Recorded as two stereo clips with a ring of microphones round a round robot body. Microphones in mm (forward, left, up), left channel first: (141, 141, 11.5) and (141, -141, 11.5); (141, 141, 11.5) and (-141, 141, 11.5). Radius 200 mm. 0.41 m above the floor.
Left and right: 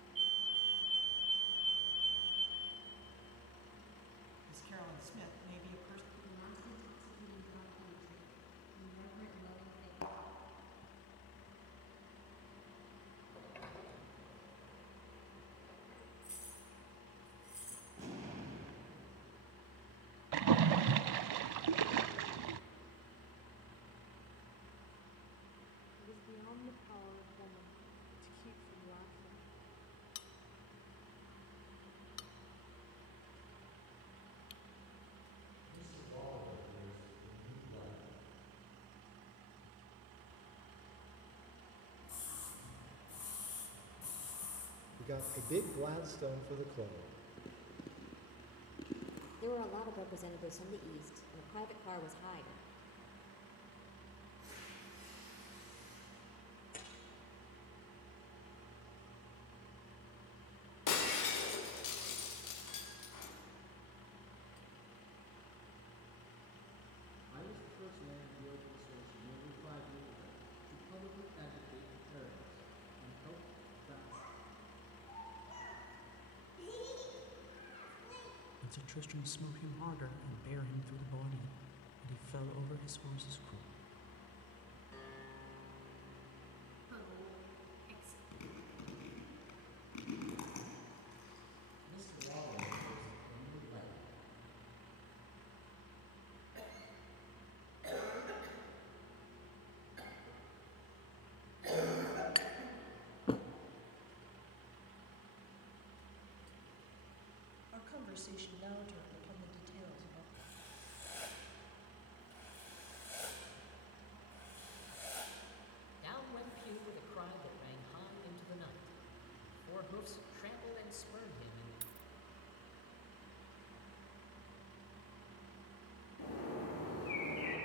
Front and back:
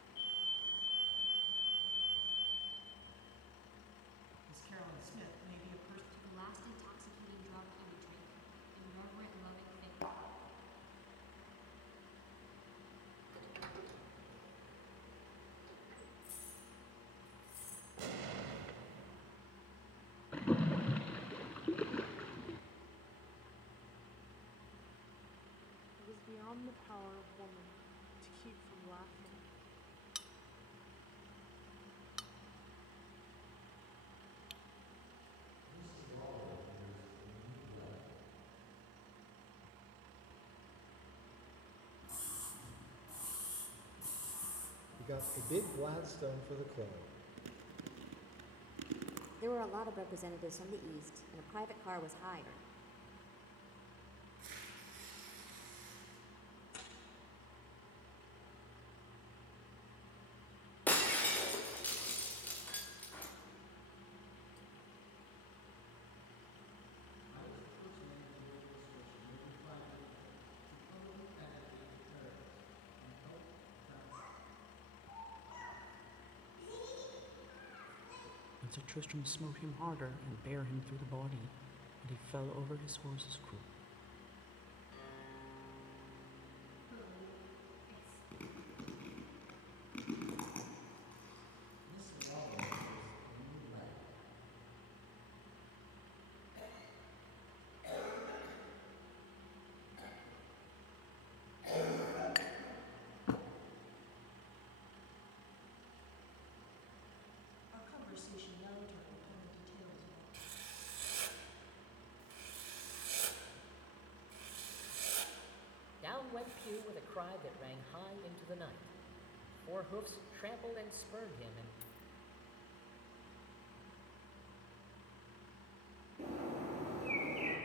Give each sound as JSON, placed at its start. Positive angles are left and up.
{"t": 0.1, "sound": "a fire alarm", "azimuth_deg": -60, "distance_m": 4.0}
{"t": 4.5, "sound": "a man speaking", "azimuth_deg": -130, "distance_m": 2.5}
{"t": 6.1, "sound": "a woman speaking", "azimuth_deg": 155, "distance_m": 3.5}
{"t": 10.0, "sound": "a thud", "azimuth_deg": 50, "distance_m": 3.5}
{"t": 13.3, "sound": "a sliding door", "azimuth_deg": 170, "distance_m": 1.1}
{"t": 16.2, "sound": "keys jangling", "azimuth_deg": -5, "distance_m": 6.0}
{"t": 18.0, "sound": "an explosion", "azimuth_deg": -165, "distance_m": 0.6}
{"t": 20.3, "sound": "a splash", "azimuth_deg": -85, "distance_m": 0.5}
{"t": 26.0, "sound": "a woman speaking", "azimuth_deg": 85, "distance_m": 0.8}
{"t": 30.1, "sound": "a bell", "azimuth_deg": 90, "distance_m": 0.7}
{"t": 35.7, "sound": "a man speaking", "azimuth_deg": -120, "distance_m": 9.5}
{"t": 42.0, "sound": "a scream", "azimuth_deg": 80, "distance_m": 4.0}
{"t": 45.0, "sound": "a man speaking", "azimuth_deg": -130, "distance_m": 1.0}
{"t": 47.4, "sound": "chewing", "azimuth_deg": 170, "distance_m": 1.6}
{"t": 49.4, "sound": "a woman speaking", "azimuth_deg": 115, "distance_m": 0.9}
{"t": 54.4, "sound": "tearing paper", "azimuth_deg": -170, "distance_m": 4.5}
{"t": 56.7, "sound": "tearing paper", "azimuth_deg": 30, "distance_m": 6.0}
{"t": 60.9, "sound": "breaking glass", "azimuth_deg": 85, "distance_m": 6.0}
{"t": 67.3, "sound": "a man speaking", "azimuth_deg": -15, "distance_m": 4.0}
{"t": 74.1, "sound": "a child speaking", "azimuth_deg": 20, "distance_m": 4.0}
{"t": 78.6, "sound": "a woman speaking", "azimuth_deg": 95, "distance_m": 1.1}
{"t": 84.9, "sound": "a guitar", "azimuth_deg": 10, "distance_m": 6.0}
{"t": 86.9, "sound": "a woman speaking", "azimuth_deg": -70, "distance_m": 4.0}
{"t": 88.3, "sound": "chewing", "azimuth_deg": 85, "distance_m": 5.0}
{"t": 91.9, "sound": "a man speaking", "azimuth_deg": -130, "distance_m": 5.5}
{"t": 96.5, "sound": "a cough", "azimuth_deg": -50, "distance_m": 7.5}
{"t": 102.3, "sound": "tapping", "azimuth_deg": 15, "distance_m": 1.2}
{"t": 107.7, "sound": "a woman speaking", "azimuth_deg": -35, "distance_m": 3.0}
{"t": 110.3, "sound": "writing", "azimuth_deg": 175, "distance_m": 1.7}
{"t": 116.0, "sound": "a man speaking", "azimuth_deg": 95, "distance_m": 2.0}
{"t": 121.8, "sound": "a dropped coin", "azimuth_deg": -35, "distance_m": 0.6}
{"t": 126.2, "sound": "a bird", "azimuth_deg": 115, "distance_m": 8.0}